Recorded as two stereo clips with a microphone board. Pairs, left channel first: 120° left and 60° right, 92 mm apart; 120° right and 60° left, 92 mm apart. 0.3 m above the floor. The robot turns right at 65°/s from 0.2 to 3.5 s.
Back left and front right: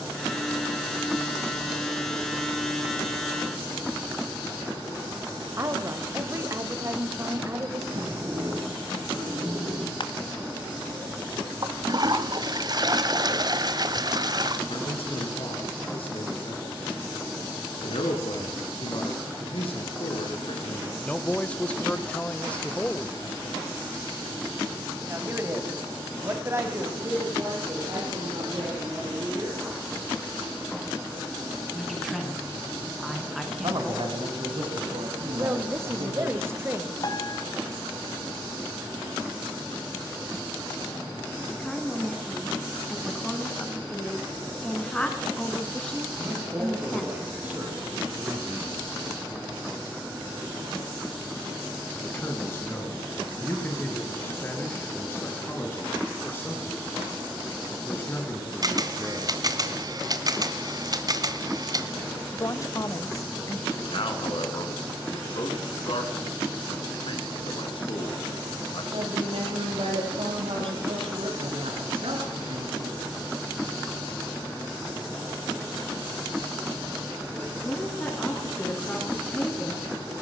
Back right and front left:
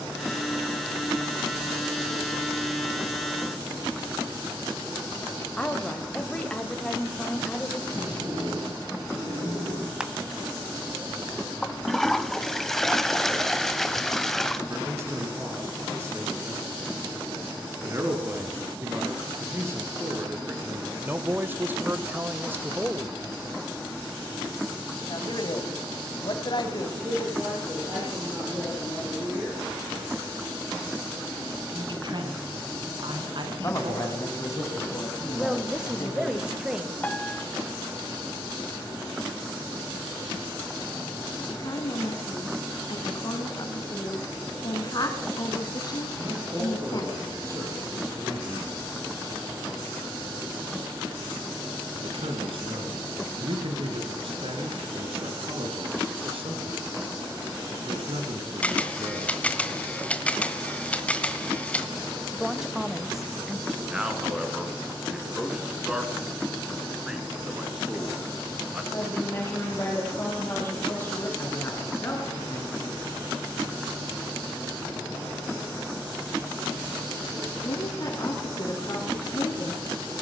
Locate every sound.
5.6 s a woman speaking: 50° right, 1.4 m
7.9 s a sliding door: 10° left, 9 m
10.0 s crushing: 140° left, 0.9 m
11.6 s a toilet flushing: 35° right, 1.1 m
14.7 s a man speaking: 120° left, 4.5 m
21.0 s a man speaking: 70° left, 0.9 m
25.1 s a man speaking: 115° right, 2.5 m
27.0 s a woman speaking: straight ahead, 7.5 m
31.7 s a man speaking: 30° left, 3.5 m
33.6 s a man speaking: 65° right, 2.5 m
35.3 s a woman speaking: 15° right, 1.3 m
37.0 s a piano: 165° left, 1.0 m
41.5 s a woman speaking: 160° right, 3 m
46.1 s a man speaking: 10° left, 9 m
52.0 s a man speaking: 55° left, 3.5 m
58.6 s a camera shutter: 50° right, 1.4 m
62.3 s a woman speaking: 145° left, 1.0 m
63.9 s a man speaking: 140° left, 3 m
68.9 s a woman speaking: 55° right, 8 m
71.4 s a man speaking: 60° right, 3.5 m
77.6 s a woman speaking: 170° right, 5 m